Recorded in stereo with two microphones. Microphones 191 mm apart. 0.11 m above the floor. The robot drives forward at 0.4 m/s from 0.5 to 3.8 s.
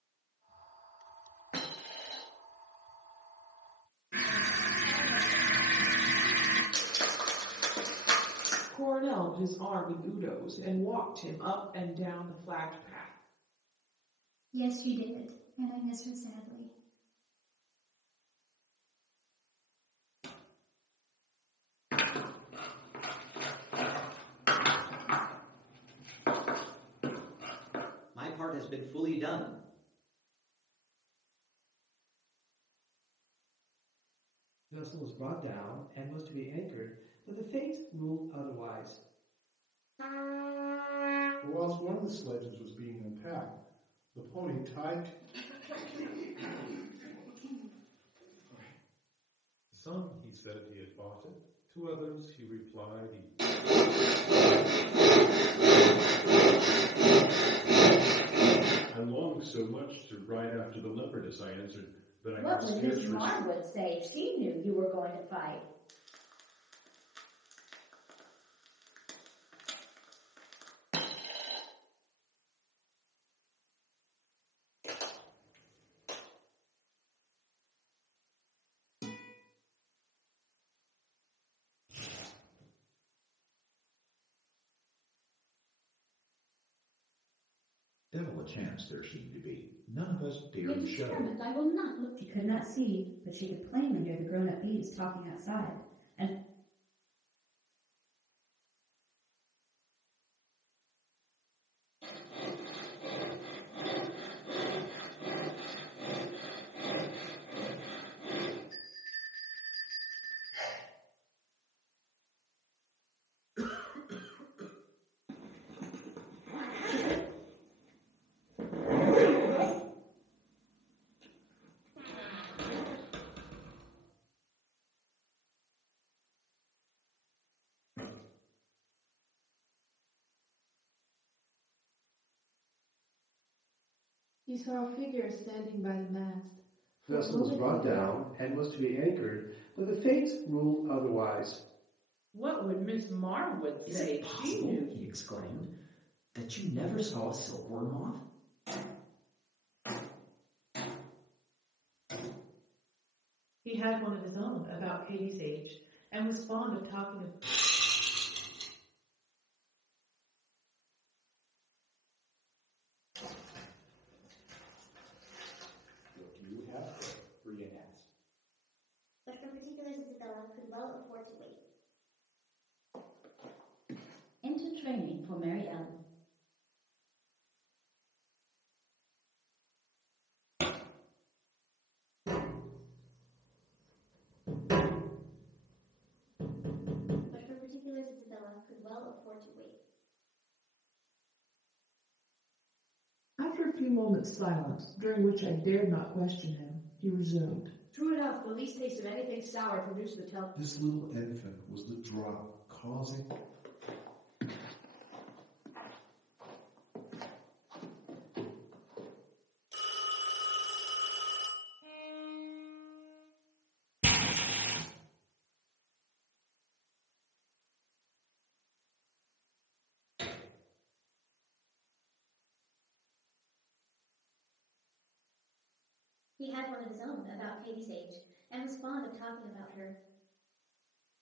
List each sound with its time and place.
1.5 s a dropped coin: 45° left (ahead or behind), 1.8 m; by 2.2 s 55° left (ahead or behind), 1.7 m
4.1 s crushing: 70° left (ahead or behind), 1.2 m
6.7 s frying: 25° left (ahead or behind), 1.2 m
8.7 s a woman speaking: 25° left (ahead or behind), 1.6 m
14.5 s a woman speaking: 20° right (ahead or behind), 1.2 m
20.2 s a pop: 50° left (ahead or behind), 1.2 m
21.9 s scissors: 60° left (ahead or behind), 0.7 m
28.1 s a man speaking: centre (ahead or behind), 1.1 m
34.7 s a man speaking: 35° left (ahead or behind), 1.3 m
40.0 s a trumpet: 60° left (ahead or behind), 0.9 m
41.4 s a man speaking: 15° right (ahead or behind), 1.5 m
45.2 s throat clearing: 25° right (ahead or behind), 1.7 m
49.7 s a man speaking: 15° left (ahead or behind), 1.7 m
53.4 s breathing: 70° right (ahead or behind), 0.9 m
58.9 s a man speaking: 5° left (ahead or behind), 1.6 m
62.4 s a woman speaking: 20° right (ahead or behind), 1.3 m
65.9 s frying: centre (ahead or behind), 0.8 m
70.9 s a dropped coin: 40° right (ahead or behind), 0.8 m
74.8 s a crack: 15° left (ahead or behind), 1.8 m
79.0 s a guitar: 55° left (ahead or behind), 0.9 m
81.9 s tearing paper: 45° right (ahead or behind), 1.5 m
88.1 s a man speaking: 25° left (ahead or behind), 1.1 m
90.6 s a woman speaking: 25° left (ahead or behind), 1.4 m
92.2 s a woman speaking: 35° right (ahead or behind), 1.8 m
102.0 s breathing: 30° left (ahead or behind), 2 m
108.7 s a bell: 55° left (ahead or behind), 2.0 m
110.5 s a sneeze: 20° left (ahead or behind), 1.1 m
113.6 s a cough: 5° right (ahead or behind), 1.2 m
115.3 s a zipper: 35° right (ahead or behind), 1.0 m
122.0 s a squeak: 75° right (ahead or behind), 0.6 m
128.0 s a crack: 15° left (ahead or behind), 0.7 m
134.5 s a woman speaking: 25° left (ahead or behind), 1.7 m
137.1 s a man speaking: 25° left (ahead or behind), 1.7 m
142.3 s a woman speaking: 5° right (ahead or behind), 1.1 m
143.9 s a man speaking: centre (ahead or behind), 1.4 m
148.7 s footsteps: 35° right (ahead or behind), 1.2 m; by 152.4 s 85° left, 1.7 m
153.7 s a woman speaking: 45° right (ahead or behind), 1.5 m
157.4 s a whoosh: 25° left (ahead or behind), 1.0 m
163.2 s crumpling: 20° right (ahead or behind), 1.3 m
166.1 s a man speaking: 35° left (ahead or behind), 2.0 m
169.3 s a woman speaking: 40° left (ahead or behind), 1.7 m
172.9 s footsteps: 15° left (ahead or behind), 1.5 m; by 174.2 s 60° left (ahead or behind), 1.2 m
174.4 s a woman speaking: 25° right (ahead or behind), 1.2 m
180.6 s a pop: 55° right (ahead or behind), 1.2 m
182.3 s tapping: 25° right (ahead or behind), 0.7 m
187.3 s a woman speaking: 25° left (ahead or behind), 1.8 m
193.4 s a woman speaking: 20° left (ahead or behind), 1.4 m
197.9 s a woman speaking: 25° left (ahead or behind), 1.4 m
200.6 s a man speaking: 35° left (ahead or behind), 2.0 m
203.3 s footsteps: 80° left, 1.1 m; by 209.1 s 30° right (ahead or behind), 2.5 m
209.7 s a phone ringing: 35° right (ahead or behind), 1.1 m
211.8 s a violin: 50° left (ahead or behind), 0.7 m
214.0 s frying: 10° right (ahead or behind), 0.5 m
220.2 s a gunshot: 70° right (ahead or behind), 0.7 m
226.4 s a woman speaking: 25° right (ahead or behind), 1.9 m